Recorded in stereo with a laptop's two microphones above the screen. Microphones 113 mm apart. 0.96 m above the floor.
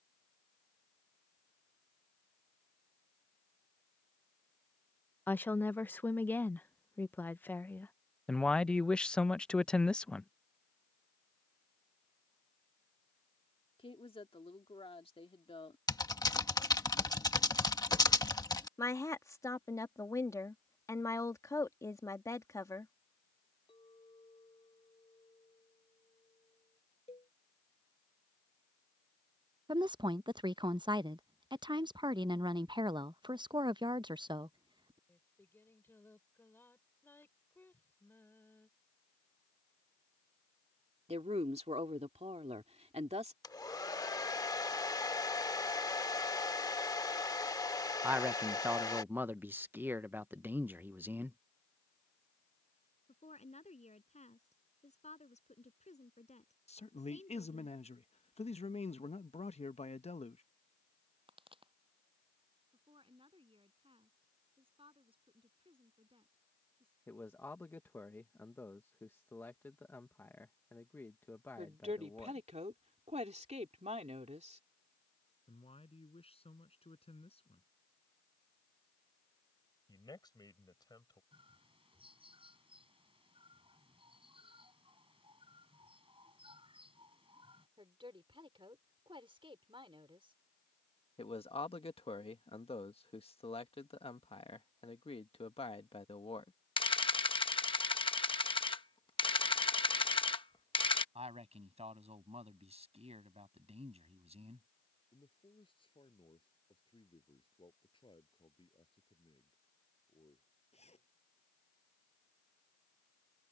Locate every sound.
5.3 s a woman speaking: 15° left (ahead or behind)
8.3 s a man speaking: 10° left (ahead or behind)
13.8 s a woman speaking: 50° left (ahead or behind)
15.9 s typing on a keyboard: 35° left (ahead or behind)
18.8 s a woman speaking: 30° left (ahead or behind)
23.7 s a clink: 45° left (ahead or behind)
27.1 s a cowbell: 65° left (ahead or behind)
29.7 s a woman speaking: 40° right (ahead or behind)
35.1 s singing: 20° left (ahead or behind)
41.1 s a woman speaking: 65° right (ahead or behind)
43.4 s a hair dryer: 35° left (ahead or behind)
48.0 s a man speaking: 20° right (ahead or behind)
53.1 s a woman speaking: 80° left
56.7 s a man speaking: 65° left (ahead or behind)
61.3 s a pop: 50° right (ahead or behind)
62.7 s a woman speaking: 50° right (ahead or behind)
67.1 s a man speaking: 20° left (ahead or behind)
71.6 s a woman speaking: 75° right (ahead or behind)
75.5 s a man speaking: 60° left (ahead or behind)
79.9 s a man speaking: 35° left (ahead or behind)
81.3 s a bird: 50° right (ahead or behind)
87.8 s a woman speaking: 50° right (ahead or behind)
91.2 s a man speaking: 55° left (ahead or behind)
96.8 s a camera shutter: 45° left (ahead or behind)
101.2 s a man speaking: 65° right (ahead or behind)
105.1 s a man speaking: 45° left (ahead or behind)
110.7 s a zipper: 70° left (ahead or behind)